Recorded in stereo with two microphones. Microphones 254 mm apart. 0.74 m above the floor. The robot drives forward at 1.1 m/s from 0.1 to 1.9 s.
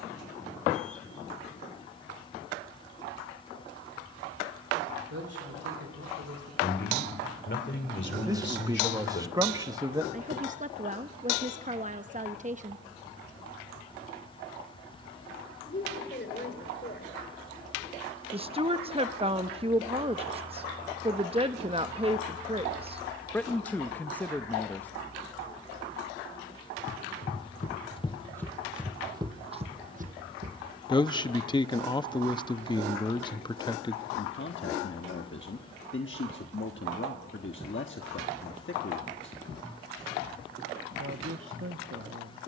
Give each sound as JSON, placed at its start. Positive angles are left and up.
{"t": 5.1, "sound": "a man speaking", "side_deg": -65, "distance_m": 3.0}
{"t": 6.6, "sound": "a man speaking", "side_deg": 45, "distance_m": 3.0}
{"t": 8.3, "sound": "a man speaking", "side_deg": -15, "distance_m": 0.8}
{"t": 10.1, "sound": "a woman speaking", "side_deg": -30, "distance_m": 0.6}
{"t": 15.7, "sound": "a woman speaking", "side_deg": 40, "distance_m": 3.0}
{"t": 18.3, "sound": "a woman speaking", "side_deg": -25, "distance_m": 0.6}
{"t": 23.3, "sound": "a man speaking", "side_deg": 5, "distance_m": 0.7}
{"t": 26.9, "sound": "running footsteps", "side_deg": 50, "distance_m": 1.8}
{"t": 30.9, "sound": "a man speaking", "side_deg": 20, "distance_m": 0.6}
{"t": 34.2, "sound": "a man speaking", "side_deg": 50, "distance_m": 1.2}
{"t": 41.0, "sound": "a man speaking", "side_deg": -55, "distance_m": 0.7}